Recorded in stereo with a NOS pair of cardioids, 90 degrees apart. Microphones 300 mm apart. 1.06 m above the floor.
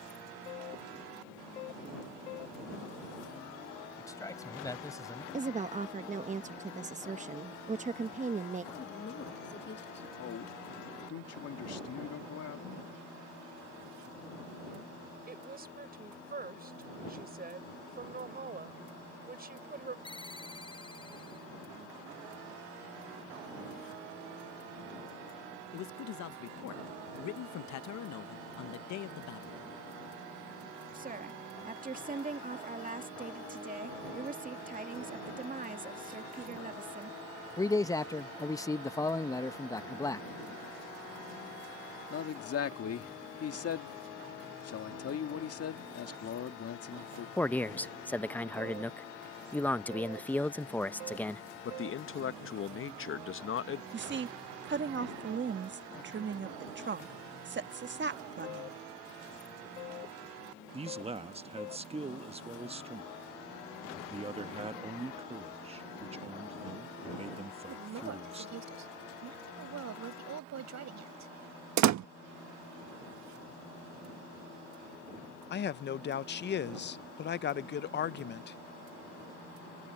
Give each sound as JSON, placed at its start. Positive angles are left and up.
{"t": 4.0, "sound": "a man speaking", "azimuth_deg": 10}
{"t": 5.3, "sound": "a woman speaking", "azimuth_deg": -25}
{"t": 8.7, "sound": "a woman speaking", "azimuth_deg": 35}
{"t": 10.2, "sound": "a man speaking", "azimuth_deg": 60}
{"t": 15.3, "sound": "a woman speaking", "azimuth_deg": -30}
{"t": 20.1, "sound": "a ringtone", "azimuth_deg": 15}
{"t": 25.7, "sound": "a man speaking", "azimuth_deg": 65}
{"t": 30.9, "sound": "a woman speaking", "azimuth_deg": -25}
{"t": 37.6, "sound": "a man speaking", "azimuth_deg": 10}
{"t": 42.1, "sound": "a man speaking", "azimuth_deg": 50}
{"t": 47.4, "sound": "a man speaking", "azimuth_deg": 5}
{"t": 51.6, "sound": "a man speaking", "azimuth_deg": 45}
{"t": 53.9, "sound": "a woman speaking", "azimuth_deg": -35}
{"t": 60.7, "sound": "a man speaking", "azimuth_deg": -20}
{"t": 67.6, "sound": "a woman speaking", "azimuth_deg": -60}
{"t": 71.8, "sound": "a door slam", "azimuth_deg": -65}
{"t": 75.5, "sound": "a man speaking", "azimuth_deg": 40}